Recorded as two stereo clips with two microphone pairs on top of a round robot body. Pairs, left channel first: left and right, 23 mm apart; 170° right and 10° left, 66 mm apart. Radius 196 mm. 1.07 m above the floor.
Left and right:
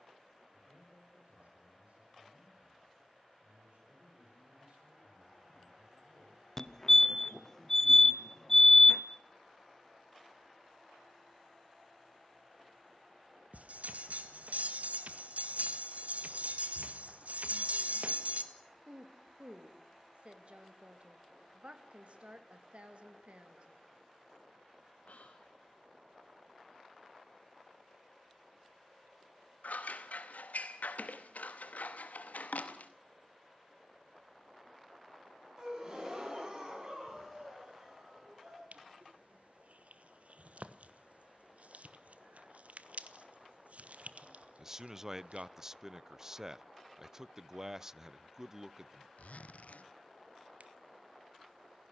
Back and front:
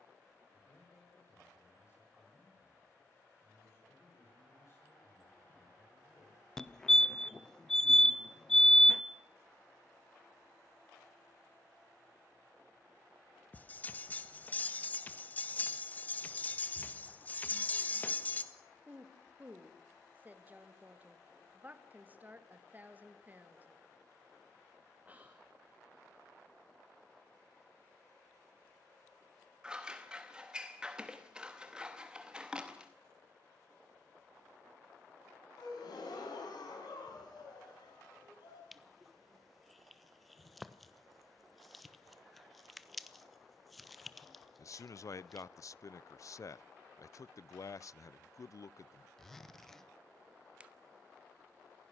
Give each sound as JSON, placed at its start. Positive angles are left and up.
{"t": 0.5, "sound": "a man speaking", "azimuth_deg": -120, "distance_m": 7.0}
{"t": 6.6, "sound": "a fire alarm", "azimuth_deg": 110, "distance_m": 1.3}
{"t": 13.5, "sound": "a bell", "azimuth_deg": -100, "distance_m": 1.5}
{"t": 18.9, "sound": "a woman speaking", "azimuth_deg": -50, "distance_m": 2.5}
{"t": 25.1, "sound": "whispering", "azimuth_deg": 80, "distance_m": 2.5}
{"t": 29.6, "sound": "scissors", "azimuth_deg": 95, "distance_m": 0.9}
{"t": 35.6, "sound": "a gasp", "azimuth_deg": -150, "distance_m": 5.5}
{"t": 38.7, "sound": "crushing", "azimuth_deg": -75, "distance_m": 1.3}
{"t": 44.6, "sound": "a man speaking", "azimuth_deg": -155, "distance_m": 0.6}
{"t": 49.2, "sound": "a zipper", "azimuth_deg": 105, "distance_m": 0.6}
{"t": 50.6, "sound": "a finger snap", "azimuth_deg": -60, "distance_m": 0.6}